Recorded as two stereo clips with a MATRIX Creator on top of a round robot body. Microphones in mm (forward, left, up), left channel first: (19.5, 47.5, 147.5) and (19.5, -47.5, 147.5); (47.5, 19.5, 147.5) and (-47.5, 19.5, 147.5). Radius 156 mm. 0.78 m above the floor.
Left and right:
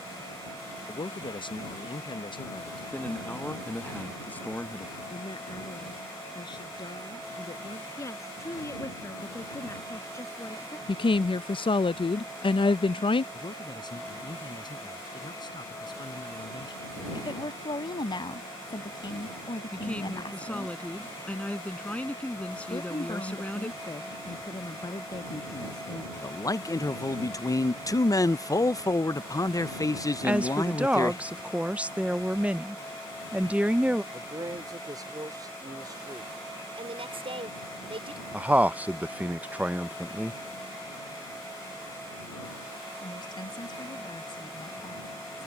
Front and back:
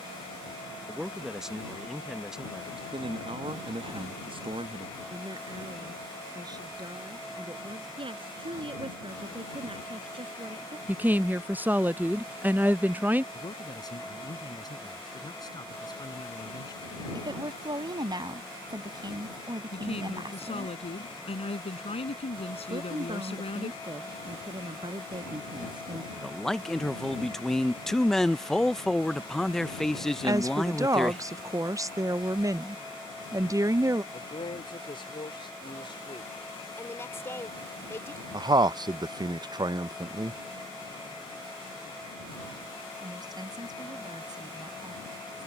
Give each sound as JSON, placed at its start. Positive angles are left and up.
{"t": 0.9, "sound": "a man speaking", "azimuth_deg": 95}
{"t": 2.9, "sound": "a man speaking", "azimuth_deg": 160}
{"t": 5.1, "sound": "a woman speaking", "azimuth_deg": 135}
{"t": 8.0, "sound": "a woman speaking", "azimuth_deg": 150}
{"t": 10.9, "sound": "a woman speaking", "azimuth_deg": 110}
{"t": 13.3, "sound": "a man speaking", "azimuth_deg": 45}
{"t": 17.1, "sound": "a woman speaking", "azimuth_deg": 135}
{"t": 19.7, "sound": "a woman speaking", "azimuth_deg": 10}
{"t": 22.7, "sound": "a woman speaking", "azimuth_deg": 140}
{"t": 26.2, "sound": "a man speaking", "azimuth_deg": 85}
{"t": 30.2, "sound": "a woman speaking", "azimuth_deg": -160}
{"t": 34.1, "sound": "a man speaking", "azimuth_deg": -40}
{"t": 36.8, "sound": "a woman speaking", "azimuth_deg": -65}
{"t": 38.3, "sound": "a man speaking", "azimuth_deg": -160}
{"t": 43.0, "sound": "a woman speaking", "azimuth_deg": 135}